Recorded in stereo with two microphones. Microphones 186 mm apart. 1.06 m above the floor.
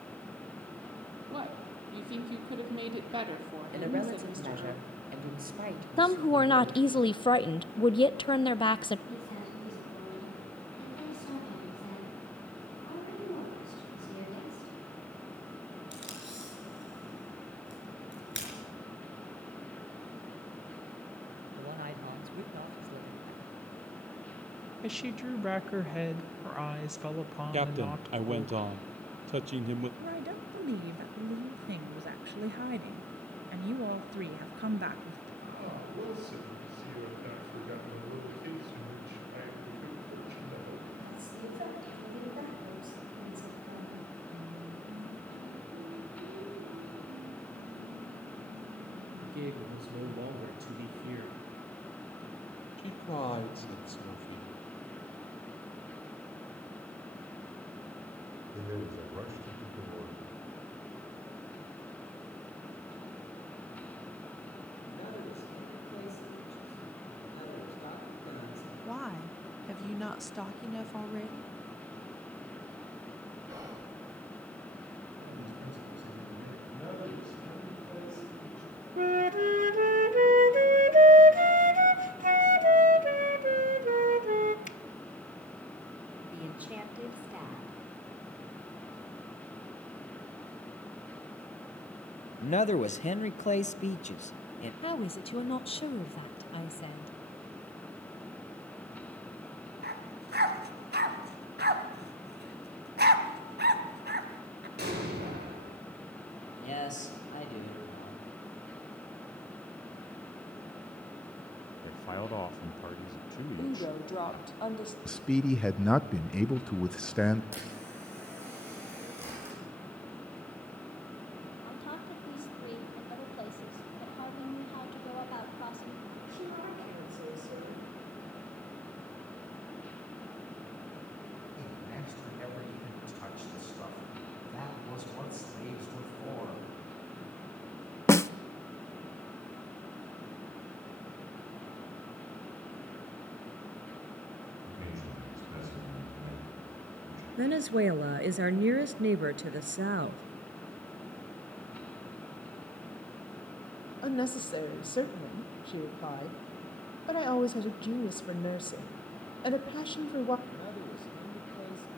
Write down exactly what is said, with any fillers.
What? You think you could have made it better for him? In a relative measure, and in spite of some who are not easily frightened would yet turn their backs at As she drew back her head, her eyes fell upon Captain, the knocked I went on, touching him with... Well, I don't believe that the little thing was actually hiding, and you all three have come back with it. Ah, Wilson, see you have not forgotten a little case in which I am the good fortune of it. That's the effect of living backwards, answered the Colonel. Gabriel was no longer to be feared. She cried, said Sophie. And there was a rush to the door. Why? Have you not stocked enough already? Another was Henry Clay's speeches. And how is it you are not sure of that? I said. Yes, I do. They filed off in parties of two each. Hugo dropped under. Speedy had not been able to withstand. Venezuela is our nearest neighbor to the south. Unnecessary, certainly, she replied. But I always had a genius for nursing, and a passion for what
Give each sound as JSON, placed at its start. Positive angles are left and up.
{"t": 1.3, "sound": "a woman speaking", "side_deg": -25, "distance_m": 2.5}
{"t": 3.7, "sound": "a woman speaking", "side_deg": -50, "distance_m": 2.0}
{"t": 6.0, "sound": "a woman speaking", "side_deg": 25, "distance_m": 0.6}
{"t": 9.1, "sound": "a woman speaking", "side_deg": 30, "distance_m": 9.0}
{"t": 15.9, "sound": "tape being pulled", "side_deg": -85, "distance_m": 7.0}
{"t": 21.6, "sound": "a man speaking", "side_deg": -50, "distance_m": 1.3}
{"t": 24.8, "sound": "a woman speaking", "side_deg": 0, "distance_m": 0.9}
{"t": 27.5, "sound": "a man speaking", "side_deg": -35, "distance_m": 0.5}
{"t": 30.0, "sound": "a woman speaking", "side_deg": -65, "distance_m": 0.9}
{"t": 35.4, "sound": "a man speaking", "side_deg": -65, "distance_m": 5.5}
{"t": 41.0, "sound": "a woman speaking", "side_deg": -50, "distance_m": 7.0}
{"t": 44.3, "sound": "singing", "side_deg": -75, "distance_m": 5.0}
{"t": 49.2, "sound": "a man speaking", "side_deg": -60, "distance_m": 1.8}
{"t": 52.8, "sound": "a man speaking", "side_deg": 30, "distance_m": 2.0}
{"t": 58.5, "sound": "a man speaking", "side_deg": -15, "distance_m": 3.5}
{"t": 64.9, "sound": "a man speaking", "side_deg": 35, "distance_m": 4.5}
{"t": 68.8, "sound": "a woman speaking", "side_deg": 0, "distance_m": 1.0}
{"t": 73.5, "sound": "whispering", "side_deg": -15, "distance_m": 1.7}
{"t": 75.2, "sound": "a man speaking", "side_deg": -70, "distance_m": 6.5}
{"t": 76.7, "sound": "a man speaking", "side_deg": 5, "distance_m": 5.5}
{"t": 79.0, "sound": "a flute", "side_deg": -45, "distance_m": 0.9}
{"t": 84.7, "sound": "a finger snap", "side_deg": 45, "distance_m": 1.0}
{"t": 86.3, "sound": "a woman speaking", "side_deg": -10, "distance_m": 2.5}
{"t": 92.4, "sound": "a man speaking", "side_deg": 40, "distance_m": 0.6}
{"t": 94.8, "sound": "a woman speaking", "side_deg": 30, "distance_m": 0.7}
{"t": 99.8, "sound": "a dog barking", "side_deg": -65, "distance_m": 2.0}
{"t": 104.8, "sound": "an explosion", "side_deg": -60, "distance_m": 5.5}
{"t": 106.6, "sound": "a man speaking", "side_deg": 40, "distance_m": 3.0}
{"t": 111.8, "sound": "a man speaking", "side_deg": 20, "distance_m": 0.6}
{"t": 113.6, "sound": "a woman speaking", "side_deg": 25, "distance_m": 1.8}
{"t": 115.0, "sound": "a man speaking", "side_deg": 5, "distance_m": 0.5}
{"t": 117.5, "sound": "a camera shutter", "side_deg": -15, "distance_m": 10.0}
{"t": 121.7, "sound": "a woman speaking", "side_deg": 30, "distance_m": 2.5}
{"t": 126.1, "sound": "a woman speaking", "side_deg": -45, "distance_m": 4.0}
{"t": 131.6, "sound": "a man speaking", "side_deg": 10, "distance_m": 8.5}
{"t": 138.1, "sound": "a snare drum", "side_deg": 15, "distance_m": 0.6}
{"t": 144.7, "sound": "a man speaking", "side_deg": -15, "distance_m": 8.5}
{"t": 147.4, "sound": "a woman speaking", "side_deg": -80, "distance_m": 0.7}
{"t": 154.0, "sound": "a woman speaking", "side_deg": 25, "distance_m": 1.3}
{"t": 160.5, "sound": "a man speaking", "side_deg": 25, "distance_m": 1.4}